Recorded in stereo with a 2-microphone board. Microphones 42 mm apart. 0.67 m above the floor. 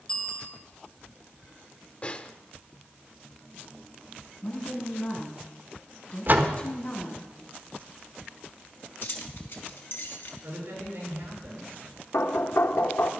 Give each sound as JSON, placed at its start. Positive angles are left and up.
{"t": 0.1, "sound": "a bicycle bell", "side_deg": 25, "distance_m": 2.5}
{"t": 2.0, "sound": "a snare drum", "side_deg": 30, "distance_m": 0.9}
{"t": 4.4, "sound": "a woman speaking", "side_deg": 40, "distance_m": 5.5}
{"t": 6.3, "sound": "a door slam", "side_deg": -50, "distance_m": 1.4}
{"t": 9.0, "sound": "keys jangling", "side_deg": 60, "distance_m": 2.0}
{"t": 10.4, "sound": "a woman speaking", "side_deg": -60, "distance_m": 9.0}
{"t": 12.1, "sound": "knocking", "side_deg": 70, "distance_m": 1.0}